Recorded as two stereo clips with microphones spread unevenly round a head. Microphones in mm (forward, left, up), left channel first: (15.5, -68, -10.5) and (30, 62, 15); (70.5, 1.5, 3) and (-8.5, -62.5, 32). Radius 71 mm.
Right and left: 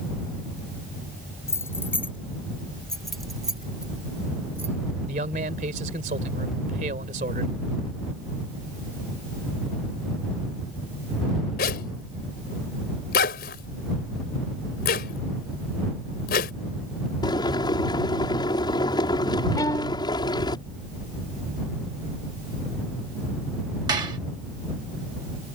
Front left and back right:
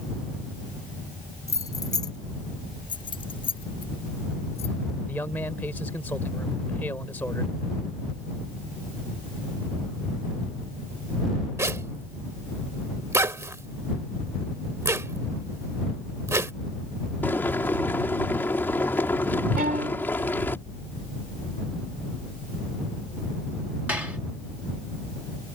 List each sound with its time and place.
1.5 s keys jangling: 25° right; by 4.8 s 15° left
5.1 s a man speaking: 120° left
11.6 s a zipper: 90° right
17.2 s boiling: 35° right
19.6 s a violin: 165° right
23.9 s dishes clattering: 145° left